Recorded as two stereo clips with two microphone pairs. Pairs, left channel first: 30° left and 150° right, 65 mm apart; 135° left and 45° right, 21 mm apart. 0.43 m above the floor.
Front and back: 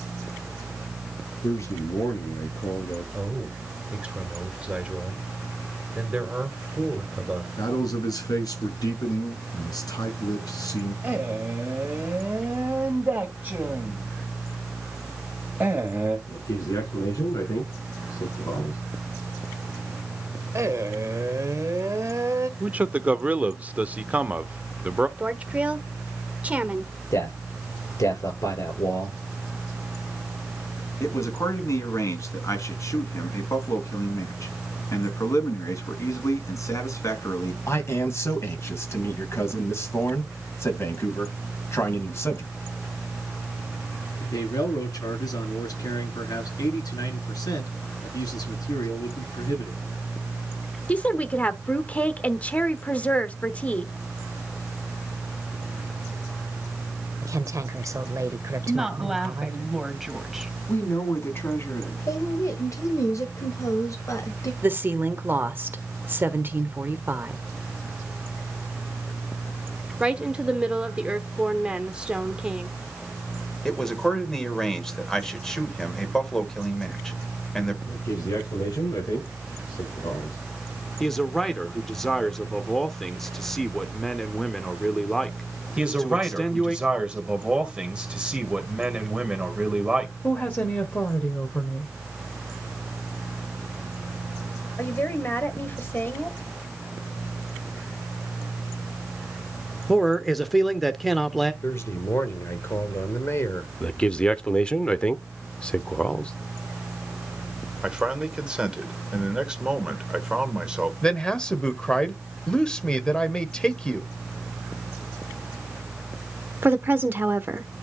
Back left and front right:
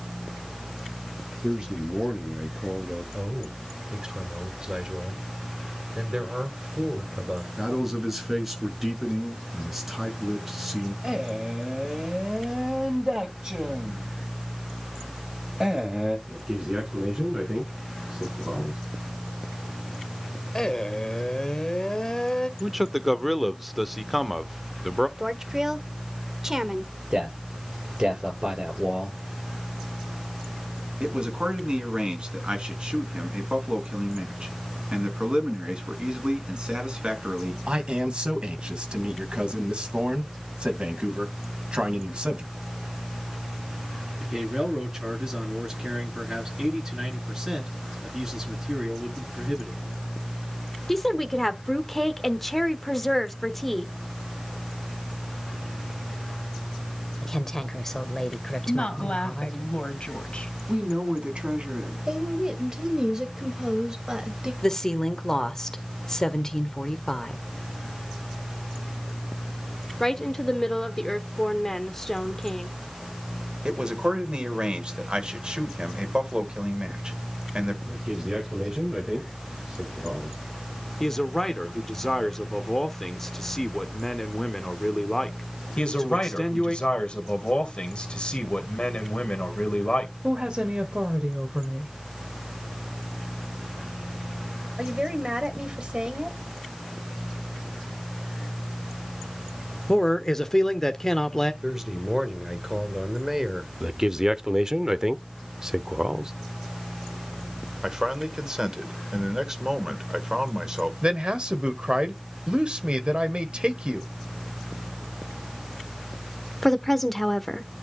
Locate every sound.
1.4 s a man speaking: 10° right, 7 m
3.1 s a man speaking: 80° right, 2 m
7.6 s a man speaking: 40° left, 5.5 m
11.0 s a man speaking: 90° right, 1.7 m
16.3 s a man speaking: 5° left, 4 m
20.6 s a man speaking: 170° right, 1.2 m
22.6 s a man speaking: 115° right, 0.9 m
25.2 s a woman speaking: 90° right, 1.3 m
27.1 s a man speaking: straight ahead, 8 m
31.0 s a man speaking: 5° right, 4 m
37.7 s a man speaking: 10° right, 2.5 m
44.2 s a man speaking: 20° left, 6.5 m
50.9 s a woman speaking: 65° left, 1.1 m
57.2 s a woman speaking: 155° right, 1.6 m
58.7 s a woman speaking: 125° left, 2.5 m
60.7 s a woman speaking: 15° right, 3.5 m
62.1 s a woman speaking: 15° left, 2 m
64.6 s a woman speaking: straight behind, 1.5 m
70.0 s a woman speaking: 165° left, 0.8 m
73.7 s a man speaking: 50° right, 1.9 m
77.8 s a man speaking: 30° left, 5.5 m
81.0 s a man speaking: 100° left, 0.9 m
85.8 s a man speaking: 140° left, 2 m
90.2 s a woman speaking: 25° right, 1.8 m
94.8 s a woman speaking: 20° right, 2 m
99.9 s a man speaking: 110° left, 0.7 m
101.6 s a man speaking: 25° left, 1.6 m
103.8 s a man speaking: 25° right, 0.8 m
107.8 s a man speaking: 80° right, 1.8 m
111.0 s a man speaking: 45° right, 1.4 m
116.6 s a woman speaking: 145° right, 0.9 m